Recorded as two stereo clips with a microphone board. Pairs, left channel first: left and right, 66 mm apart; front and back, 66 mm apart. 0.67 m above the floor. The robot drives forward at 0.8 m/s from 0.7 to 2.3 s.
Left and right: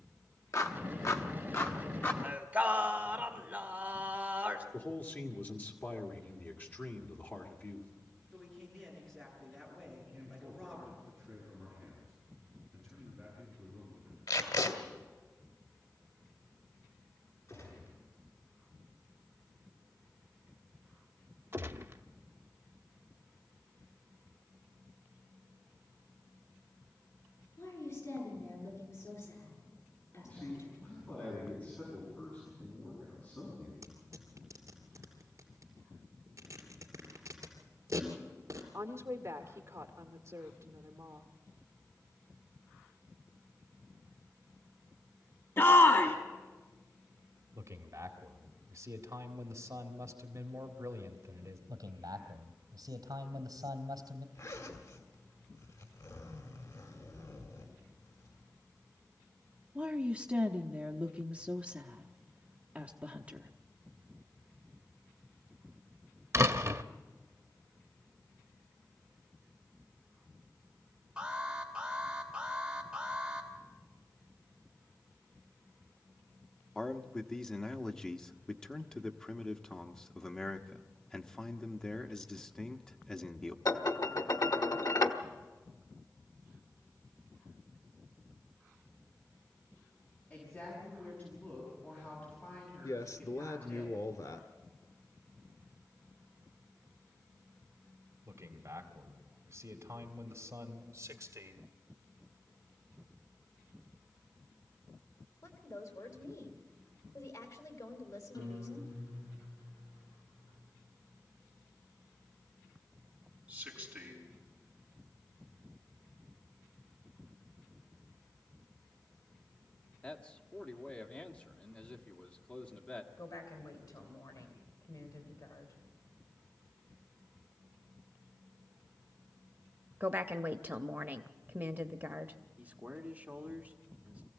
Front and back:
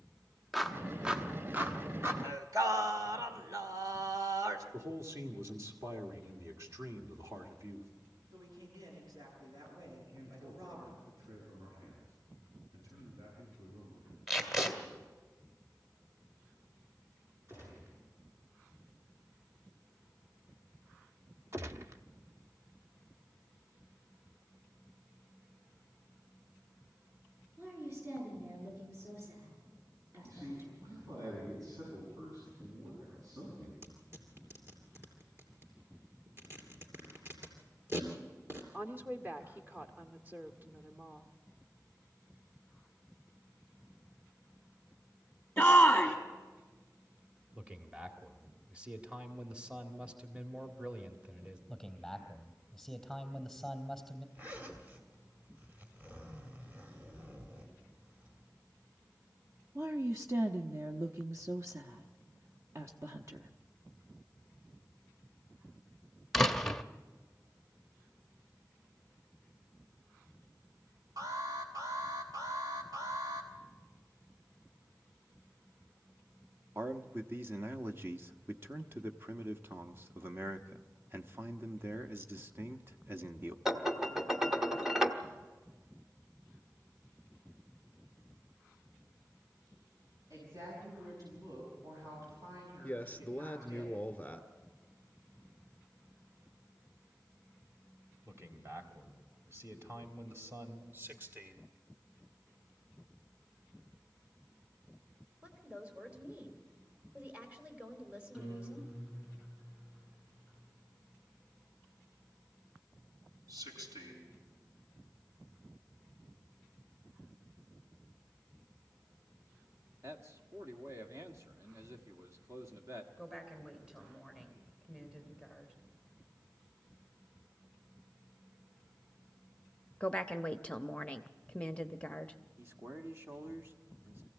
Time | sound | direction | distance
0.5 | a clap | 90° left | 1.2 m
2.2 | singing | 150° right | 1.4 m
4.7 | a man speaking | 145° left | 2 m
8.3 | a man speaking | 170° left | 9 m
10.0 | a man speaking | 175° left | 6.5 m
14.3 | tape being pulled | 95° left | 2.0 m
17.5 | a gunshot | 130° left | 7.5 m
21.5 | a gunshot | 135° right | 0.9 m
27.6 | a woman speaking | 130° left | 9 m
30.2 | a man speaking | 150° left | 7 m
33.8 | tearing paper | 125° right | 3 m
38.7 | a woman speaking | 120° right | 1.8 m
45.6 | a shout | 75° left | 1.5 m
47.5 | a man speaking | 110° right | 1.9 m
51.7 | a man speaking | 90° right | 3.5 m
54.4 | a zipper | 120° left | 2.5 m
59.8 | a woman speaking | 150° right | 0.8 m
66.3 | a door slam | 85° right | 0.8 m
71.2 | an alarm | 165° right | 3 m
76.8 | a man speaking | 165° left | 0.9 m
83.7 | dishes clattering | 100° left | 1.1 m
90.3 | a woman speaking | 150° left | 5.5 m
92.8 | a man speaking | 65° left | 1.4 m
98.2 | a man speaking | 130° right | 2.5 m
100.9 | a man speaking | 125° right | 2.0 m
105.4 | a woman speaking | 110° left | 2.5 m
108.3 | a guitar | 105° left | 8.5 m
113.5 | a man speaking | 160° right | 5.5 m
120.0 | a man speaking | 155° left | 1.5 m
123.2 | a woman speaking | 105° left | 3 m
130.0 | a woman speaking | 60° right | 0.6 m
132.6 | a man speaking | 145° right | 1.5 m